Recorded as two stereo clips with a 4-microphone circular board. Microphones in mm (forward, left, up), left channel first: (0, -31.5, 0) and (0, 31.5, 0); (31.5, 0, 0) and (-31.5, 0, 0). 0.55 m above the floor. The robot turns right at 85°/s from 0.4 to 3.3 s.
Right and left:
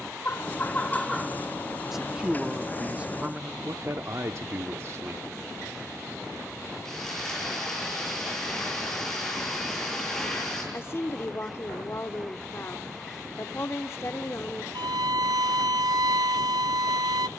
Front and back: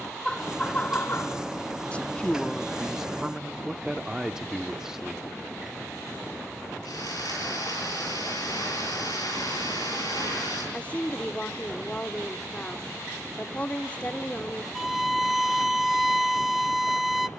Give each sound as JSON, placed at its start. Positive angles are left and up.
{"t": 0.2, "sound": "laughter", "azimuth_deg": -75, "distance_m": 0.8}
{"t": 1.9, "sound": "a man speaking", "azimuth_deg": 10, "distance_m": 0.9}
{"t": 3.6, "sound": "a man speaking", "azimuth_deg": 105, "distance_m": 0.8}
{"t": 6.8, "sound": "sawing", "azimuth_deg": -5, "distance_m": 8.5}
{"t": 10.7, "sound": "a woman speaking", "azimuth_deg": -60, "distance_m": 1.4}
{"t": 14.7, "sound": "a violin", "azimuth_deg": 95, "distance_m": 0.5}